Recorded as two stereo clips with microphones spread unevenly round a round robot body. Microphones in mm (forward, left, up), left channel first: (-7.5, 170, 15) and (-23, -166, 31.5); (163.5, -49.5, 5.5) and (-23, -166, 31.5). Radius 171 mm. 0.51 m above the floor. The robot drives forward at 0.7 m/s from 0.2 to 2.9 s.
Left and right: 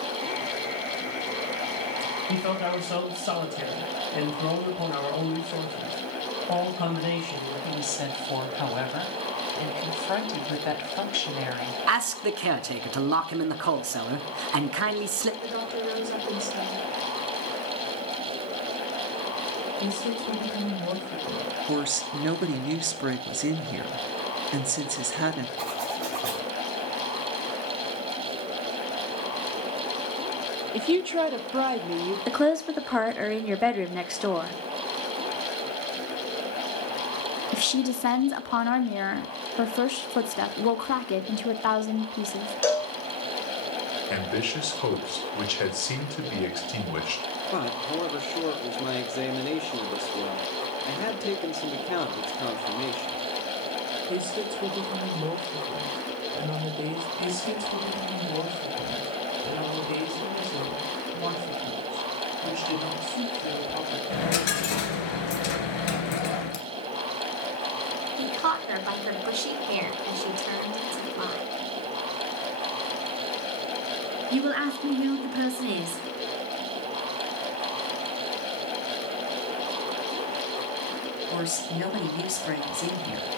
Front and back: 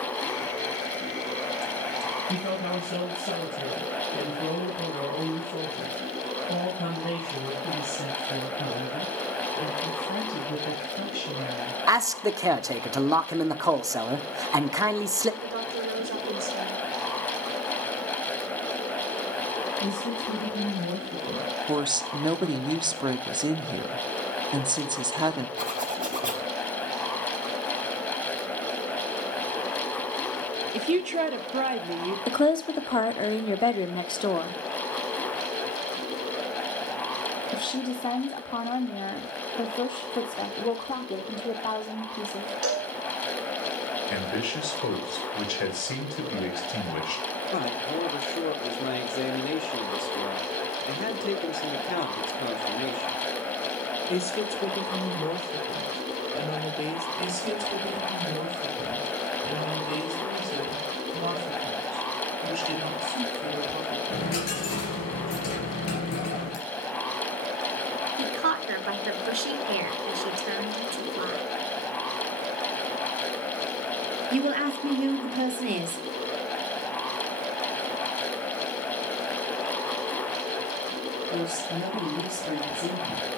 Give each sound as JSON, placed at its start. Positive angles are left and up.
{"t": 2.3, "sound": "a man speaking", "azimuth_deg": 90, "distance_m": 3.5}
{"t": 7.6, "sound": "a woman speaking", "azimuth_deg": 95, "distance_m": 2.5}
{"t": 11.9, "sound": "a man speaking", "azimuth_deg": -70, "distance_m": 0.9}
{"t": 15.4, "sound": "a woman speaking", "azimuth_deg": -145, "distance_m": 2.0}
{"t": 19.8, "sound": "a woman speaking", "azimuth_deg": 65, "distance_m": 3.0}
{"t": 21.7, "sound": "a woman speaking", "azimuth_deg": -85, "distance_m": 0.7}
{"t": 25.6, "sound": "a zipper", "azimuth_deg": -90, "distance_m": 3.0}
{"t": 30.7, "sound": "a woman speaking", "azimuth_deg": -150, "distance_m": 0.8}
{"t": 32.3, "sound": "a woman speaking", "azimuth_deg": 0, "distance_m": 0.9}
{"t": 37.5, "sound": "a woman speaking", "azimuth_deg": 85, "distance_m": 0.9}
{"t": 42.6, "sound": "a cowbell", "azimuth_deg": 170, "distance_m": 2.0}
{"t": 44.1, "sound": "a man speaking", "azimuth_deg": 50, "distance_m": 2.5}
{"t": 47.5, "sound": "a man speaking", "azimuth_deg": 30, "distance_m": 1.0}
{"t": 54.1, "sound": "a woman speaking", "azimuth_deg": -15, "distance_m": 1.7}
{"t": 57.2, "sound": "a woman speaking", "azimuth_deg": -95, "distance_m": 5.0}
{"t": 64.1, "sound": "a dropped coin", "azimuth_deg": 80, "distance_m": 2.5}
{"t": 68.2, "sound": "a woman speaking", "azimuth_deg": -130, "distance_m": 1.4}
{"t": 74.3, "sound": "a woman speaking", "azimuth_deg": -115, "distance_m": 1.4}
{"t": 81.3, "sound": "a woman speaking", "azimuth_deg": 145, "distance_m": 3.0}